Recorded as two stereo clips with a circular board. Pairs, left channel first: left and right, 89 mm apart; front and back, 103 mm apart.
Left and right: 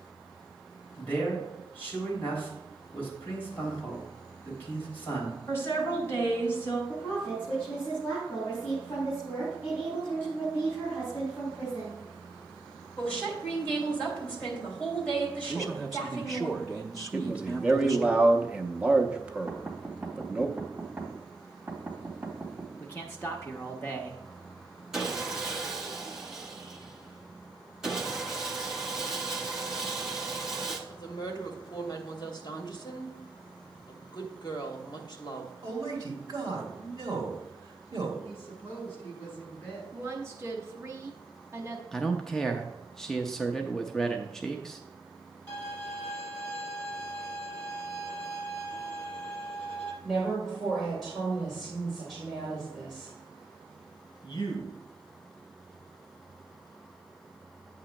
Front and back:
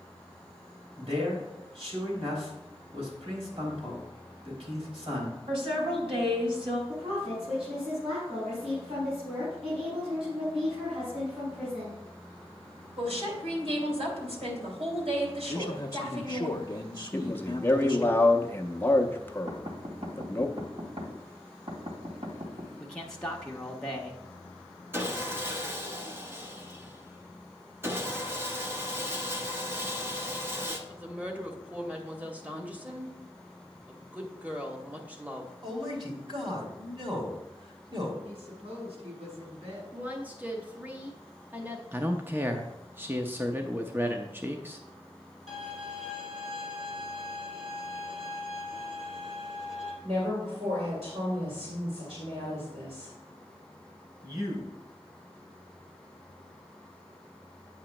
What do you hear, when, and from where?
1.0 s a man speaking: 160° left, 3.5 m
5.5 s a woman speaking: 150° left, 3 m
6.9 s a woman speaking: 155° left, 4 m
13.0 s a woman speaking: 165° left, 3 m
15.5 s a man speaking: 5° left, 0.6 m
17.1 s a man speaking: 35° right, 0.6 m
19.5 s knocking: 165° right, 2 m
22.8 s a man speaking: 70° left, 0.8 m
24.9 s sawing: 165° right, 1.0 m
30.9 s a woman speaking: 110° left, 1.2 m
35.6 s a man speaking: 140° right, 1.8 m
38.2 s a woman speaking: 155° left, 4 m
39.9 s a woman speaking: 120° right, 0.8 m
41.9 s a man speaking: 165° left, 0.6 m
45.5 s a violin: 155° left, 3.5 m
50.0 s a woman speaking: 175° left, 2.5 m
54.2 s a man speaking: 130° left, 4.5 m